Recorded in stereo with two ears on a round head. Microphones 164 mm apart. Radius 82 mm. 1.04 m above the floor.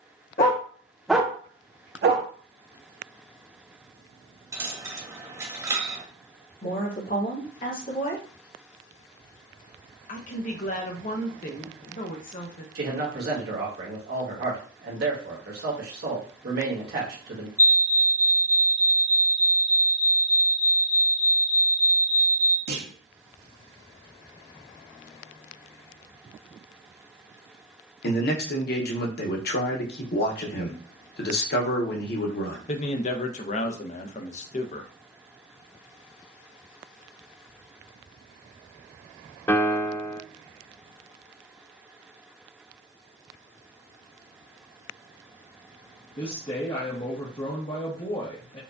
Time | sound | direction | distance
0.4 | a dog barking | 45° left (ahead or behind) | 0.9 m
4.5 | a dropped coin | 15° right (ahead or behind) | 0.8 m
6.6 | a woman speaking | 50° left (ahead or behind) | 1.5 m
10.1 | a woman speaking | 45° left (ahead or behind) | 0.8 m
12.8 | a man speaking | 55° right (ahead or behind) | 1.6 m
17.6 | a fire alarm | 20° left (ahead or behind) | 1.4 m
22.7 | a clunk | 60° right (ahead or behind) | 1.5 m
28.0 | a man speaking | 55° left (ahead or behind) | 0.8 m
32.7 | a man speaking | 40° left (ahead or behind) | 0.5 m
39.5 | a piano | 15° left (ahead or behind) | 0.8 m
46.2 | a man speaking | 30° left (ahead or behind) | 0.9 m